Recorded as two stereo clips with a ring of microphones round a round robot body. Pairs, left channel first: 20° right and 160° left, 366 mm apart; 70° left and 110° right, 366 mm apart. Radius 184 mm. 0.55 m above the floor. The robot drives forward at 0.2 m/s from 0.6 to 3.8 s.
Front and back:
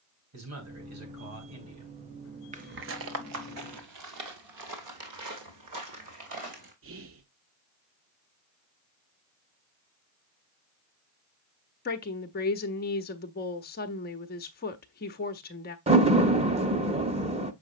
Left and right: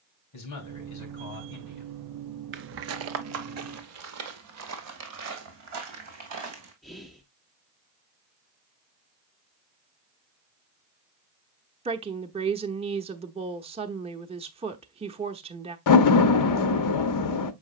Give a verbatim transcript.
His mother is a Kaw Indian. Striking the brazen knees of the bull suddenly with his foot, he forced him down.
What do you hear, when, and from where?
0.3 s a man speaking: 110° left, 3 m; by 2.0 s 115° left, 3 m
2.5 s footsteps: 145° right, 0.5 m; by 6.7 s 160° right, 3 m
6.8 s whispering: 155° left, 0.7 m
11.8 s a woman speaking: 55° right, 0.7 m
15.9 s a door slam: 85° left, 0.7 m